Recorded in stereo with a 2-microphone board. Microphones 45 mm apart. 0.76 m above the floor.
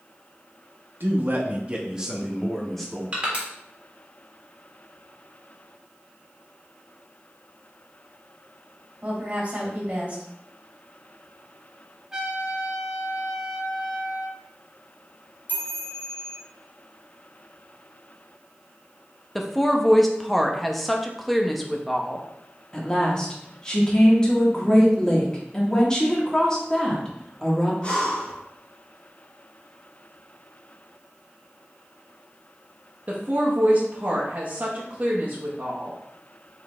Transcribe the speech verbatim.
Do let me get you something more, Miss Thorne. Well, perhaps that would be best. The four-voiced part has such a clearness withal. At last, she came to a great lake, and when she had crossed that, a rock... The four-voiced part has such a clearness withal.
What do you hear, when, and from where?
1.0 s a man speaking: 55° right (ahead or behind), 0.9 m; by 3.0 s 10° left (ahead or behind), 1.4 m
3.1 s crushing: 30° right (ahead or behind), 1.5 m
9.0 s a woman speaking: 35° right (ahead or behind), 1.9 m
12.1 s a trumpet: 10° right (ahead or behind), 1.1 m
15.5 s a chime: 45° left (ahead or behind), 2 m
19.4 s a woman speaking: centre (ahead or behind), 0.5 m
22.7 s a woman speaking: 15° left (ahead or behind), 1.2 m
27.8 s breathing: 25° left (ahead or behind), 1.2 m
33.1 s a woman speaking: 35° right (ahead or behind), 0.8 m